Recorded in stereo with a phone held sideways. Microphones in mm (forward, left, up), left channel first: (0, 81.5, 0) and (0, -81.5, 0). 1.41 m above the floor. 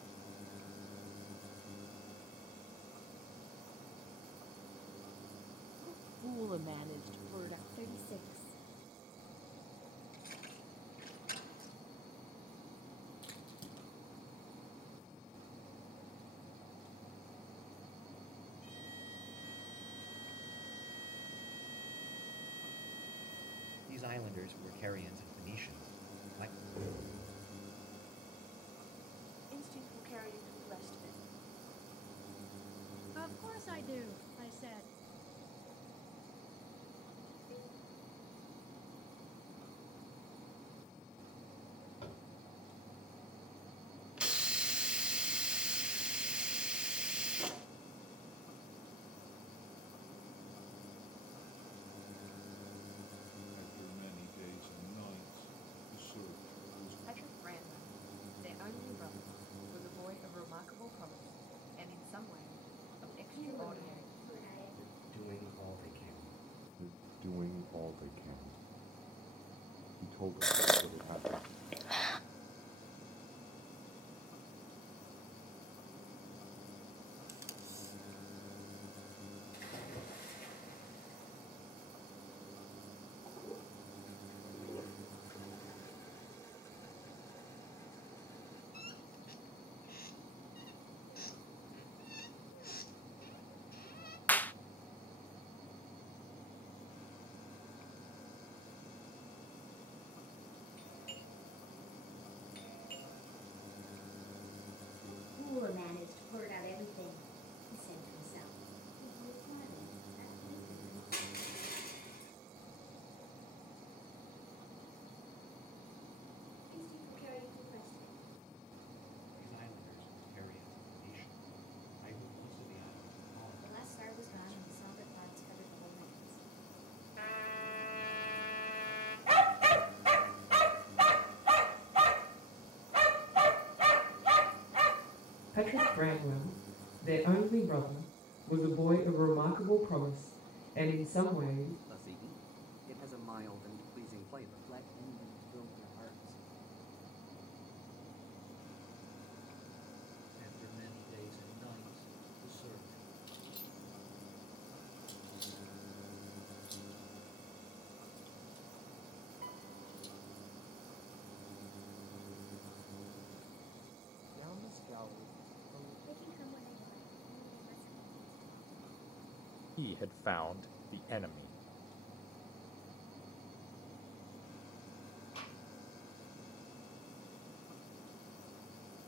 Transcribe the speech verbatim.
Bula managed Florida thirty-six. These islanders were Carians and Phoenicians. Like instinct will carry you through the rest of it. Of course I do, I said. Doing all they can. He told us what would happen. Bula managed to blurt out everything, he said to himself. These people carry you to the rest of it. These islanders were Carians and Phoenicians. I moved most of the islands. The last star was gone and the somber clouds covered the whole lands. Patrick Branwell, their only brother, was a boy of remarkable promise, and in some ways... Less eaten. It has a mild and pleasing flavor. Let anyone fill their hearts. After many days and nights, the search. Down this gallery. He had found the enemy.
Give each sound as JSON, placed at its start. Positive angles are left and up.
{"t": 5.8, "sound": "a woman speaking", "side_deg": -35, "distance_m": 0.9}
{"t": 7.7, "sound": "a woman speaking", "side_deg": 45, "distance_m": 1.3}
{"t": 10.1, "sound": "keys jangling", "side_deg": 65, "distance_m": 9.5}
{"t": 13.2, "sound": "a crack", "side_deg": 30, "distance_m": 6.0}
{"t": 18.6, "sound": "a violin", "side_deg": 45, "distance_m": 6.0}
{"t": 23.9, "sound": "a man speaking", "side_deg": -65, "distance_m": 1.2}
{"t": 26.6, "sound": "a door slam", "side_deg": -15, "distance_m": 3.5}
{"t": 29.5, "sound": "a woman speaking", "side_deg": 0, "distance_m": 3.0}
{"t": 33.1, "sound": "a woman speaking", "side_deg": -5, "distance_m": 1.4}
{"t": 37.5, "sound": "a cowbell", "side_deg": 80, "distance_m": 9.5}
{"t": 42.0, "sound": "tapping", "side_deg": 40, "distance_m": 6.0}
{"t": 44.2, "sound": "a hiss", "side_deg": -5, "distance_m": 0.8}
{"t": 53.5, "sound": "a man speaking", "side_deg": 60, "distance_m": 1.9}
{"t": 57.0, "sound": "a woman speaking", "side_deg": -10, "distance_m": 2.5}
{"t": 63.0, "sound": "a woman speaking", "side_deg": 85, "distance_m": 9.0}
{"t": 64.8, "sound": "a man speaking", "side_deg": 65, "distance_m": 7.0}
{"t": 66.8, "sound": "a man speaking", "side_deg": -35, "distance_m": 0.7}
{"t": 70.4, "sound": "a gasp", "side_deg": 5, "distance_m": 0.9}
{"t": 77.3, "sound": "tape being pulled", "side_deg": -20, "distance_m": 2.0}
{"t": 79.5, "sound": "a splash", "side_deg": 85, "distance_m": 7.0}
{"t": 83.2, "sound": "a toilet flushing", "side_deg": 20, "distance_m": 1.6}
{"t": 88.7, "sound": "a squeak", "side_deg": 70, "distance_m": 1.2}
{"t": 94.3, "sound": "a clap", "side_deg": 10, "distance_m": 0.7}
{"t": 100.8, "sound": "a doorbell", "side_deg": 75, "distance_m": 7.0}
{"t": 105.0, "sound": "a woman speaking", "side_deg": 80, "distance_m": 6.0}
{"t": 109.0, "sound": "a woman speaking", "side_deg": 70, "distance_m": 7.0}
{"t": 111.1, "sound": "crushing", "side_deg": 75, "distance_m": 6.0}
{"t": 116.7, "sound": "a woman speaking", "side_deg": 80, "distance_m": 8.0}
{"t": 119.4, "sound": "a man speaking", "side_deg": 85, "distance_m": 5.0}
{"t": 123.6, "sound": "a woman speaking", "side_deg": 80, "distance_m": 5.0}
{"t": 127.2, "sound": "a trumpet", "side_deg": 75, "distance_m": 4.0}
{"t": 129.3, "sound": "a dog barking", "side_deg": -40, "distance_m": 1.4}
{"t": 135.5, "sound": "a woman speaking", "side_deg": 65, "distance_m": 6.0}
{"t": 141.9, "sound": "a man speaking", "side_deg": -15, "distance_m": 1.8}
{"t": 144.7, "sound": "a man speaking", "side_deg": 20, "distance_m": 1.5}
{"t": 150.4, "sound": "a man speaking", "side_deg": 80, "distance_m": 9.0}
{"t": 153.3, "sound": "keys jangling", "side_deg": 30, "distance_m": 3.0}
{"t": 159.4, "sound": "a piano", "side_deg": -55, "distance_m": 1.1}
{"t": 164.4, "sound": "a man speaking", "side_deg": -35, "distance_m": 0.9}
{"t": 166.1, "sound": "a woman speaking", "side_deg": 70, "distance_m": 1.7}
{"t": 169.8, "sound": "a man speaking", "side_deg": 20, "distance_m": 0.8}
{"t": 175.3, "sound": "a gunshot", "side_deg": 35, "distance_m": 3.0}